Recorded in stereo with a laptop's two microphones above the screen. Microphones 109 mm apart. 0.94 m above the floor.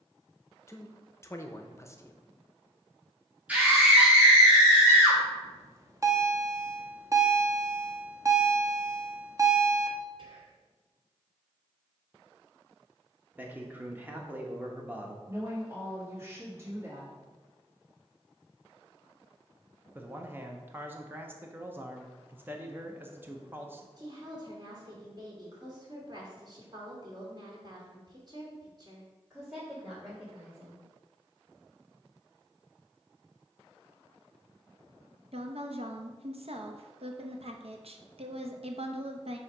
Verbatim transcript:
two twenty-one Castillo. Becky crooned happily over her bottle. Knowing all, you should do that. With one hand, Tarzan grasped the girl's arm and steadied her as the two crawled. She held her now sleeping baby close to her breast as she followed the old man about from picture to picture. Cosette did not recognize him. Jean Valjean himself opened the package. It was a bundle of bank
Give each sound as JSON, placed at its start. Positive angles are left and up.
{"t": 0.7, "sound": "a man speaking", "side_deg": 25, "distance_m": 0.7}
{"t": 3.5, "sound": "a scream", "side_deg": -10, "distance_m": 0.8}
{"t": 5.5, "sound": "a bell", "side_deg": -30, "distance_m": 0.9}
{"t": 10.2, "sound": "whispering", "side_deg": -55, "distance_m": 2.0}
{"t": 13.4, "sound": "a man speaking", "side_deg": -15, "distance_m": 1.2}
{"t": 15.3, "sound": "a woman speaking", "side_deg": -25, "distance_m": 2.0}
{"t": 19.9, "sound": "a man speaking", "side_deg": -20, "distance_m": 0.7}
{"t": 24.0, "sound": "a woman speaking", "side_deg": -40, "distance_m": 3.0}
{"t": 29.3, "sound": "a woman speaking", "side_deg": -15, "distance_m": 2.0}
{"t": 35.3, "sound": "a woman speaking", "side_deg": -65, "distance_m": 0.7}